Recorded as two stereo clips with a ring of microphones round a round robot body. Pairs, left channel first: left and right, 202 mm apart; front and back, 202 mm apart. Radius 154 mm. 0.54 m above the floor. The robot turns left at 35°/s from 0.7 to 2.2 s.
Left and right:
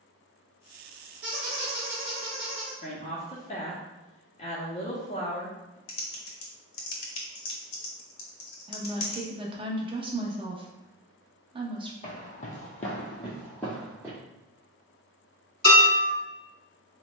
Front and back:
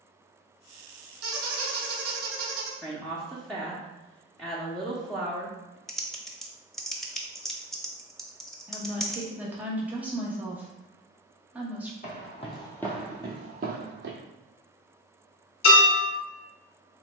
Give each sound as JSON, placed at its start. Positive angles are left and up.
{"t": 1.2, "sound": "a squeak", "azimuth_deg": -150, "distance_m": 0.8}
{"t": 2.8, "sound": "a woman speaking", "azimuth_deg": 85, "distance_m": 0.8}
{"t": 5.9, "sound": "typing on a keyboard", "azimuth_deg": 90, "distance_m": 0.8}
{"t": 8.7, "sound": "a woman speaking", "azimuth_deg": -105, "distance_m": 0.7}
{"t": 12.0, "sound": "footsteps", "azimuth_deg": 45, "distance_m": 0.9}
{"t": 15.7, "sound": "dishes clattering", "azimuth_deg": 15, "distance_m": 1.1}